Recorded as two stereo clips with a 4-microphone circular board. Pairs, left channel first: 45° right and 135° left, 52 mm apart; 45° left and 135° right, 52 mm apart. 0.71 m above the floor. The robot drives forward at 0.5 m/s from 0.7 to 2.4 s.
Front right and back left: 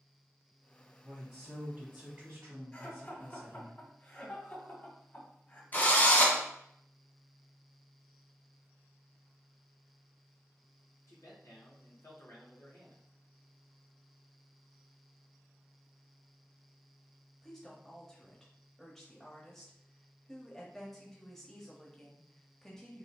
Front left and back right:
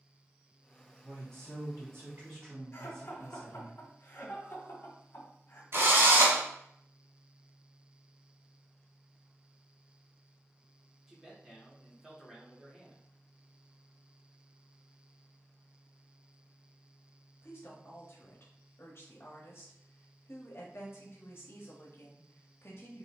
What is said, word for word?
Right, so did Sir Tristram pass it by seven? She bent down and felt around with her hand. Please don't alter it, urged the artist, who, advancing to his easel again, continued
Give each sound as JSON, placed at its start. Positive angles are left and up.
{"t": 1.0, "sound": "a woman speaking", "azimuth_deg": -160, "distance_m": 2.0}
{"t": 2.7, "sound": "laughter", "azimuth_deg": 10, "distance_m": 1.9}
{"t": 5.7, "sound": "a drill", "azimuth_deg": -100, "distance_m": 1.0}
{"t": 11.1, "sound": "a man speaking", "azimuth_deg": -55, "distance_m": 1.7}
{"t": 17.4, "sound": "a woman speaking", "azimuth_deg": 35, "distance_m": 0.9}